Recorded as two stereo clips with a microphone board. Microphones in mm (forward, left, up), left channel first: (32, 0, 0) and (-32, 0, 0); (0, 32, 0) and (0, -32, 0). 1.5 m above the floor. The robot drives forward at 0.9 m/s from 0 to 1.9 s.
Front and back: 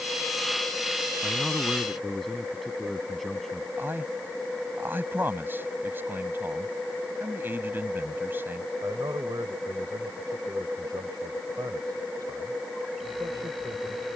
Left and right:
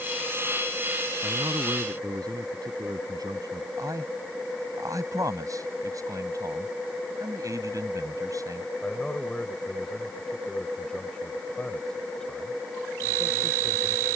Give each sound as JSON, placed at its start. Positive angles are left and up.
{"t": 1.2, "sound": "a man speaking", "azimuth_deg": -85}
{"t": 3.8, "sound": "a man speaking", "azimuth_deg": -120}
{"t": 8.8, "sound": "a man speaking", "azimuth_deg": 165}